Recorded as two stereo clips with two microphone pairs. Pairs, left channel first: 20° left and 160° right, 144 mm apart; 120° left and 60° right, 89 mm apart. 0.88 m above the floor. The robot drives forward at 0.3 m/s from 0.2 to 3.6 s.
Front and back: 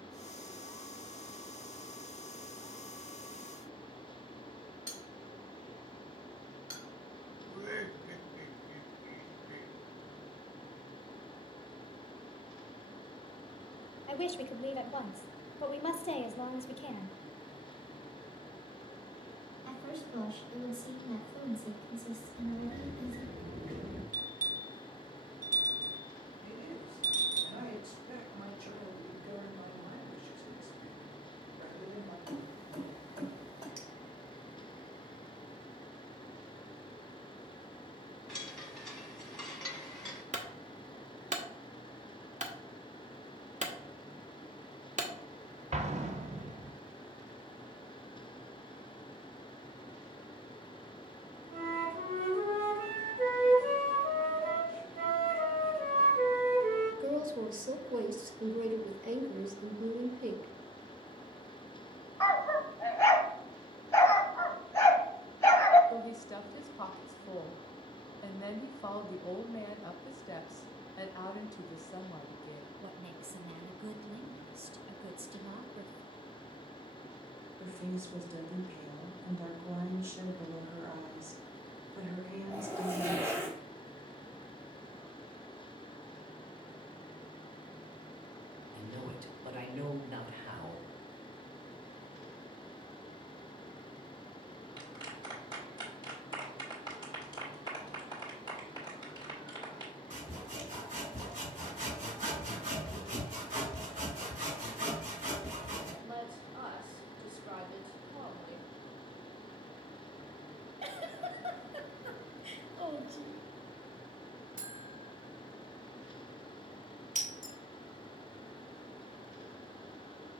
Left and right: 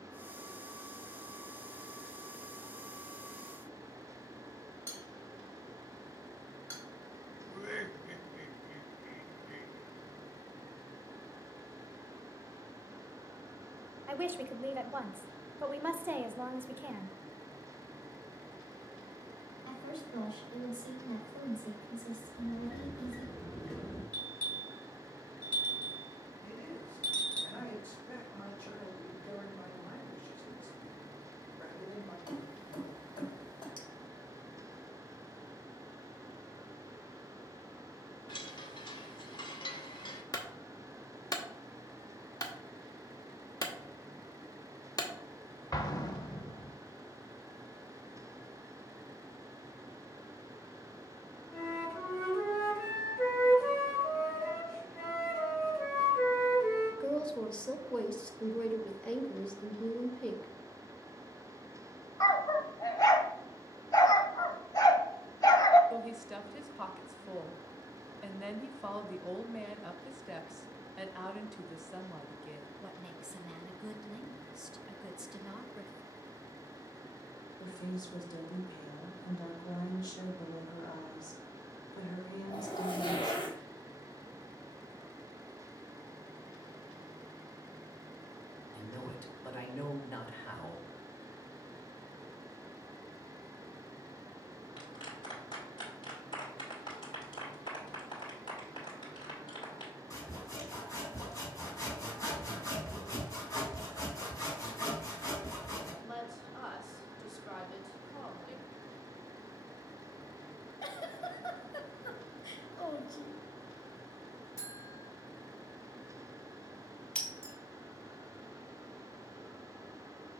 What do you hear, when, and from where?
4.9 s a bell: 175° right, 3 m
7.5 s laughter: 135° right, 0.6 m
14.1 s a woman speaking: 5° right, 0.5 m
19.6 s a woman speaking: 145° left, 2.5 m
22.2 s a sliding door: 155° right, 1.4 m
24.1 s a bell: 165° right, 1.3 m
26.4 s a man speaking: 165° right, 4 m
32.3 s keys jangling: 145° left, 2.5 m
33.8 s a clink: 100° left, 1.3 m
38.3 s a chime: 105° left, 1.1 m
40.3 s a clunk: 165° left, 1.1 m
45.7 s an explosion: 165° left, 0.6 m
51.5 s a flute: 150° right, 3.5 m
57.0 s a woman speaking: 160° right, 1.0 m
62.2 s a dog barking: 85° left, 0.7 m
65.9 s a woman speaking: 20° left, 0.7 m
72.8 s a woman speaking: 140° right, 0.7 m
77.6 s a woman speaking: 130° left, 1.2 m
82.5 s a zipper: 125° left, 2 m
88.7 s a man speaking: 175° right, 1.5 m
94.8 s a clap: 140° left, 2.5 m
100.1 s sawing: 170° left, 3.5 m
106.0 s a woman speaking: 145° right, 1.0 m
110.8 s a giggle: 155° left, 0.7 m
114.6 s a buzzer: 175° left, 1.3 m
117.2 s breaking glass: 165° right, 1.6 m